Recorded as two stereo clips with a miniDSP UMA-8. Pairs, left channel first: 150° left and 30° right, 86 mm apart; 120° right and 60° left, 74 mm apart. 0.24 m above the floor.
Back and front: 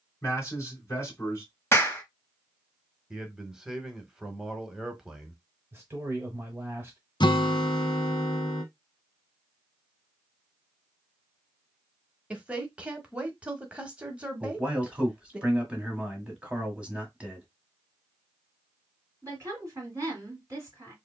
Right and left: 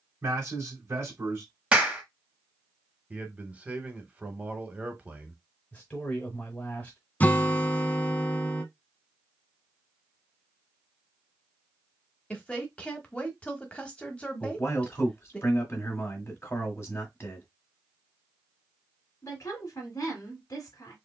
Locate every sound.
0.2 s a man speaking: 105° left, 2.5 m
1.7 s a clap: 120° left, 1.0 m
3.1 s a man speaking: 40° left, 0.9 m
5.7 s a man speaking: 70° right, 1.4 m
7.2 s a guitar: 175° left, 0.6 m
12.3 s a woman speaking: 80° right, 1.0 m
14.4 s a man speaking: 95° right, 1.6 m
19.2 s a woman speaking: 80° right, 2 m